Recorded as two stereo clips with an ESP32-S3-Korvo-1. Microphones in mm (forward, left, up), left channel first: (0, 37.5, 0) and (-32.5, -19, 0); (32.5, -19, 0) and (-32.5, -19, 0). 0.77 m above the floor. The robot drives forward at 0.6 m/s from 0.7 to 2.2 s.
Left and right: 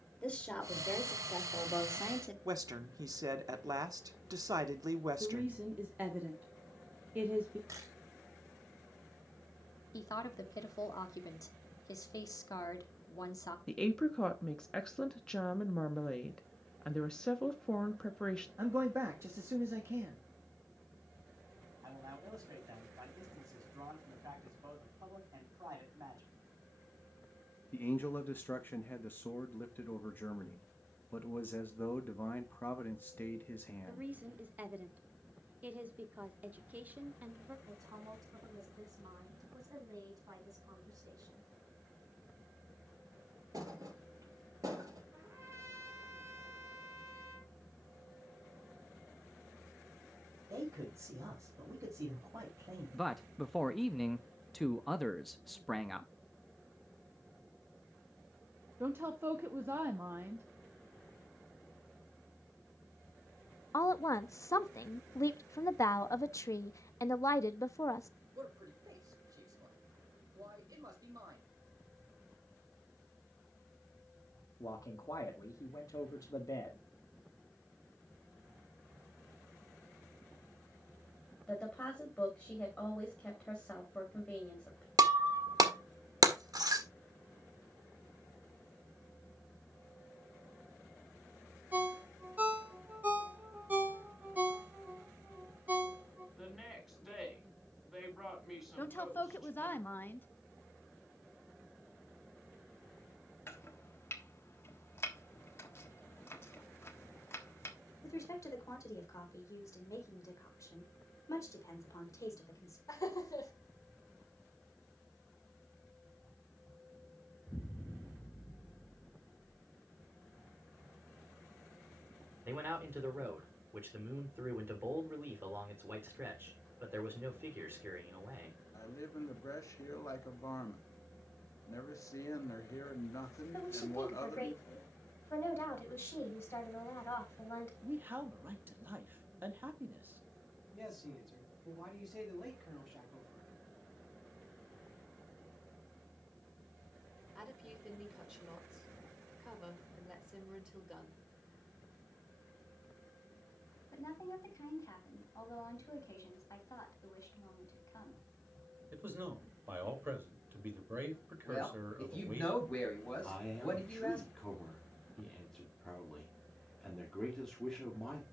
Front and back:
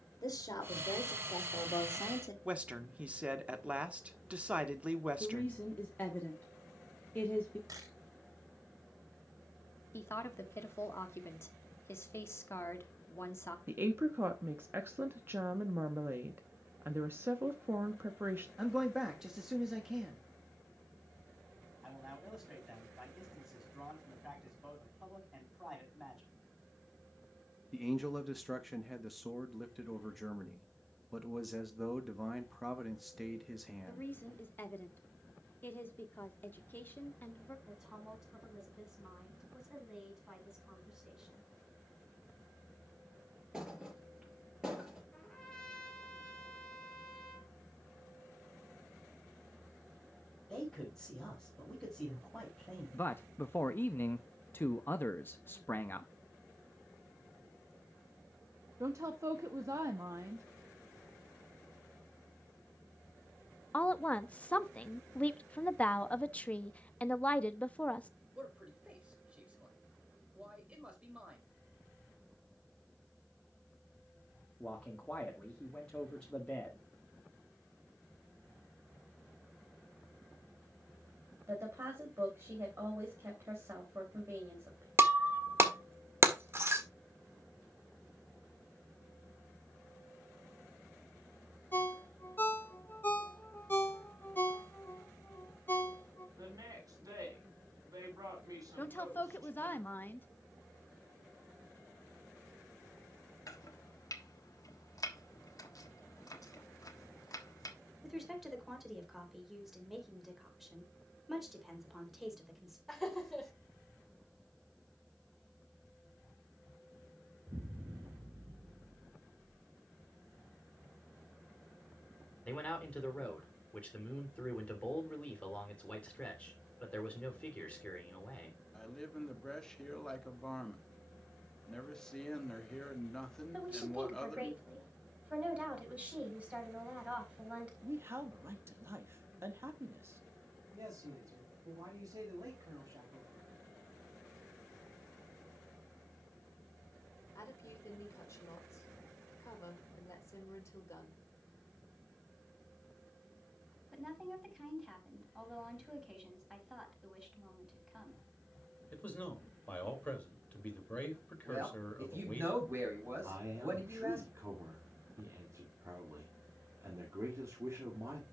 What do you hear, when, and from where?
0.2 s a woman speaking: 10° right, 2.5 m; by 2.4 s 20° right, 1.8 m
2.5 s a man speaking: 110° right, 1.4 m
5.2 s a woman speaking: 60° right, 1.4 m
7.7 s a camera shutter: 155° right, 3 m
9.9 s a woman speaking: 45° left, 1.5 m
13.7 s a woman speaking: 135° left, 1.0 m
18.6 s a man speaking: 100° right, 1.3 m
21.8 s a man speaking: 95° right, 6.5 m
27.7 s a man speaking: 90° left, 0.9 m
33.9 s a woman speaking: 60° right, 1.4 m
37.7 s a woman speaking: 100° right, 6 m
43.5 s a thud: 100° right, 5.5 m
45.1 s a trumpet: 80° right, 3 m
50.5 s a man speaking: 85° right, 5 m
52.9 s a man speaking: 30° right, 0.5 m
58.8 s a woman speaking: 160° right, 0.8 m
63.7 s a woman speaking: 65° left, 0.7 m
68.3 s a man speaking: 105° right, 4 m
74.6 s a man speaking: 75° left, 1.6 m
81.5 s a woman speaking: 135° left, 3 m
85.0 s breaking glass: 130° right, 1.5 m
91.7 s a ringtone: 60° right, 1.5 m
96.4 s a woman speaking: 150° left, 6 m
98.8 s a woman speaking: 30° left, 0.8 m
103.5 s chopping: 15° left, 1.4 m
108.0 s a woman speaking: 95° left, 3 m
112.9 s laughter: 90° left, 2.5 m
117.5 s an explosion: 145° left, 1.6 m
122.5 s a man speaking: 70° right, 3 m
128.7 s a man speaking: 80° left, 1.6 m
133.5 s a woman speaking: 110° left, 4.5 m
137.8 s a man speaking: 160° right, 1.3 m
140.7 s a man speaking: 155° left, 5.5 m
147.3 s a woman speaking: 40° right, 3.5 m
153.9 s a woman speaking: 100° left, 4 m
158.9 s a man speaking: 65° right, 2.5 m
161.4 s a man speaking: 130° left, 4.5 m
163.2 s a man speaking: 145° left, 2.0 m